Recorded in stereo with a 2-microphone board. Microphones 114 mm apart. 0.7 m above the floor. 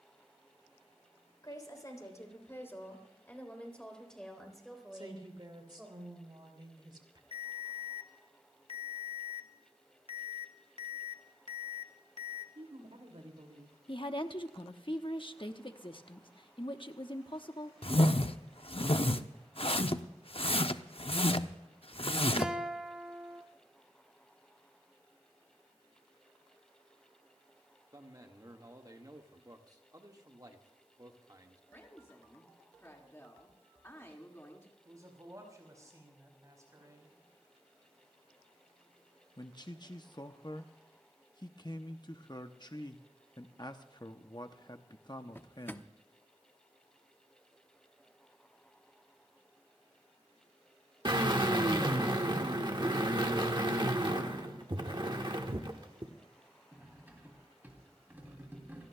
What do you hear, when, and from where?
1.4 s a woman speaking: 35° left (ahead or behind), 3 m; by 5.9 s 10° right (ahead or behind), 4 m
4.9 s a woman speaking: 40° right (ahead or behind), 3 m
7.3 s a ringtone: 60° left (ahead or behind), 0.8 m
12.6 s a woman speaking: 70° right (ahead or behind), 2.5 m
13.9 s a woman speaking: 50° left (ahead or behind), 1.0 m
17.8 s a whoosh: 55° left (ahead or behind), 0.6 m
22.4 s a guitar: 5° right (ahead or behind), 0.9 m
27.9 s a man speaking: 35° right (ahead or behind), 1.3 m
31.7 s a woman speaking: 20° left (ahead or behind), 1.6 m
34.9 s a man speaking: 30° right (ahead or behind), 5 m
39.4 s a man speaking: 40° left (ahead or behind), 0.7 m
45.4 s a drawer: 20° left (ahead or behind), 0.6 m
51.0 s a drill: 40° right (ahead or behind), 1.3 m
56.7 s cutlery clinking: 15° right (ahead or behind), 3 m